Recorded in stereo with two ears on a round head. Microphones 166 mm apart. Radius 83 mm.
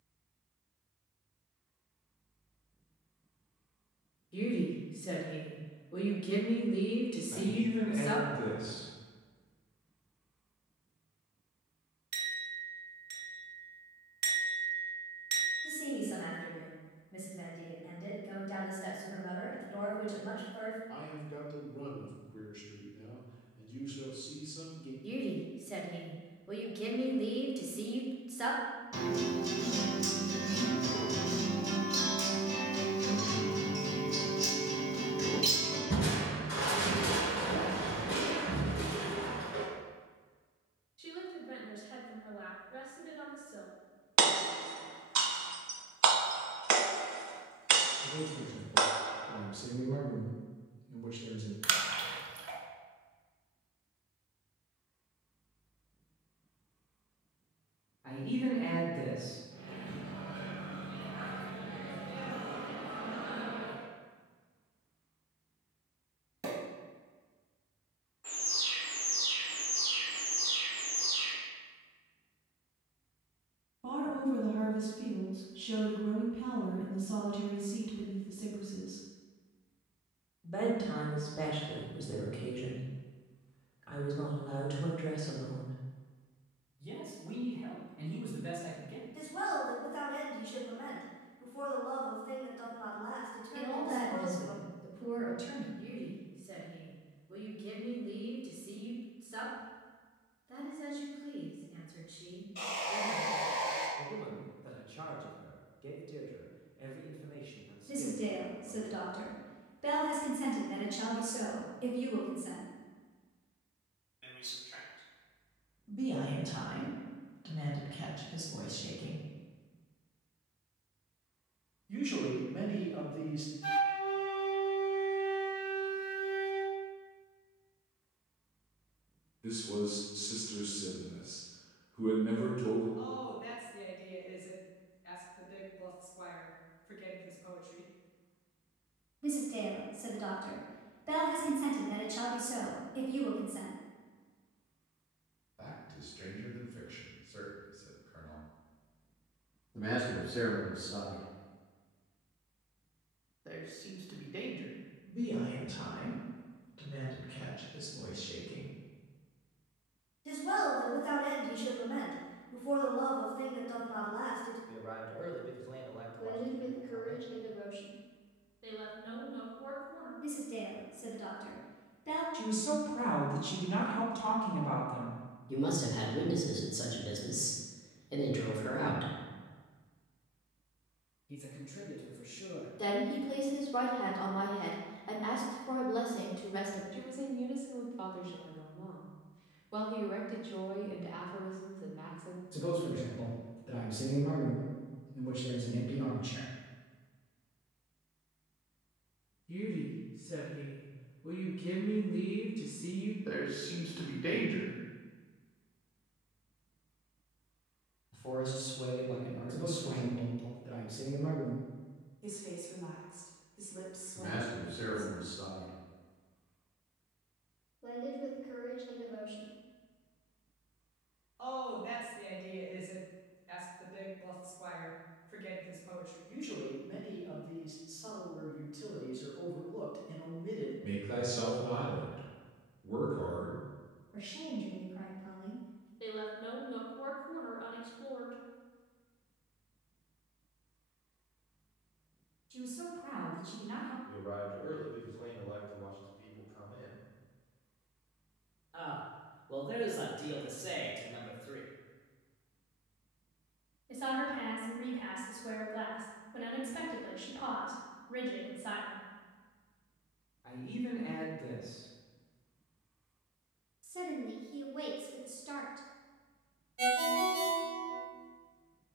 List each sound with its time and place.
4.3 s a woman speaking: 25° left (ahead or behind), 0.8 m
7.3 s a man speaking: 40° left (ahead or behind), 1.4 m
12.1 s a clink: 60° right (ahead or behind), 0.8 m
15.6 s a woman speaking: 15° left (ahead or behind), 1.3 m
20.9 s a man speaking: 25° left (ahead or behind), 0.9 m
25.0 s a woman speaking: centre (ahead or behind), 0.8 m
28.9 s a guitar: 20° right (ahead or behind), 1.6 m
35.9 s crushing: 60° left (ahead or behind), 1.6 m
41.0 s a woman speaking: 25° right (ahead or behind), 1.3 m
44.2 s hammering: 85° right, 1.1 m
48.0 s a man speaking: 35° right (ahead or behind), 1.1 m
51.6 s a splash: 70° right (ahead or behind), 1.0 m
58.0 s a man speaking: 10° left (ahead or behind), 1.0 m
59.5 s a microwave: 25° right (ahead or behind), 0.8 m
66.4 s a pop: 20° right (ahead or behind), 1.6 m
68.2 s an alarm: 10° left (ahead or behind), 1.7 m
73.8 s a woman speaking: 50° right (ahead or behind), 1.8 m
80.4 s a woman speaking: 5° left (ahead or behind), 0.9 m
86.8 s a man speaking: 10° right (ahead or behind), 1.6 m
89.1 s a woman speaking: 10° left (ahead or behind), 1.2 m
93.5 s a woman speaking: 25° right (ahead or behind), 1.6 m
95.8 s a woman speaking: 25° right (ahead or behind), 1.3 m
102.5 s sawing: 50° left (ahead or behind), 1.3 m
104.0 s a man speaking: 25° right (ahead or behind), 0.8 m
107.9 s a woman speaking: 35° right (ahead or behind), 1.2 m
114.2 s a man speaking: 5° right (ahead or behind), 1.9 m
115.9 s a woman speaking: 20° right (ahead or behind), 1.7 m
121.9 s a man speaking: 5° right (ahead or behind), 1.8 m
123.6 s a flute: 30° left (ahead or behind), 1.4 m
129.4 s a man speaking: 15° right (ahead or behind), 1.2 m
133.0 s a woman speaking: 55° left (ahead or behind), 1.9 m
139.2 s a woman speaking: 15° right (ahead or behind), 1.7 m
145.6 s a man speaking: 15° right (ahead or behind), 1.9 m
149.7 s a man speaking: 15° left (ahead or behind), 2.0 m
153.4 s a man speaking: 15° right (ahead or behind), 0.8 m
155.0 s a woman speaking: 25° left (ahead or behind), 1.5 m
160.2 s a woman speaking: 30° left (ahead or behind), 2.0 m
164.7 s a man speaking: centre (ahead or behind), 1.1 m
166.2 s a woman speaking: 15° left (ahead or behind), 0.7 m
168.6 s a woman speaking: 20° right (ahead or behind), 1.1 m
170.2 s a woman speaking: 35° left (ahead or behind), 1.1 m
172.3 s a woman speaking: 30° left (ahead or behind), 1.1 m
175.5 s a man speaking: 20° left (ahead or behind), 1.0 m
181.3 s a man speaking: 50° left (ahead or behind), 1.4 m
182.8 s a woman speaking: 25° left (ahead or behind), 0.7 m
186.9 s a woman speaking: 30° right (ahead or behind), 1.0 m
192.5 s a man speaking: 30° left (ahead or behind), 1.4 m
199.5 s a woman speaking: 45° left (ahead or behind), 1.7 m
203.2 s a man speaking: 5° left (ahead or behind), 0.8 m
208.1 s a man speaking: 25° left (ahead or behind), 0.9 m
209.5 s a man speaking: 30° left (ahead or behind), 1.7 m
212.2 s a woman speaking: 20° right (ahead or behind), 1.7 m
214.2 s a man speaking: 5° right (ahead or behind), 1.6 m
217.8 s a woman speaking: 10° left (ahead or behind), 1.2 m
221.4 s a woman speaking: 15° right (ahead or behind), 1.6 m
226.3 s a man speaking: 20° right (ahead or behind), 1.3 m
230.8 s a man speaking: 25° right (ahead or behind), 1.6 m
234.1 s a woman speaking: 20° right (ahead or behind), 1.4 m
236.0 s a woman speaking: 25° left (ahead or behind), 0.8 m
242.5 s a woman speaking: 30° right (ahead or behind), 1.0 m
244.1 s a man speaking: 25° left (ahead or behind), 1.5 m
248.7 s a man speaking: 20° right (ahead or behind), 1.0 m
253.9 s a woman speaking: 40° right (ahead or behind), 1.4 m
260.4 s a man speaking: 20° left (ahead or behind), 0.7 m
263.8 s a woman speaking: 25° right (ahead or behind), 0.8 m
266.8 s a ringtone: 50° right (ahead or behind), 1.6 m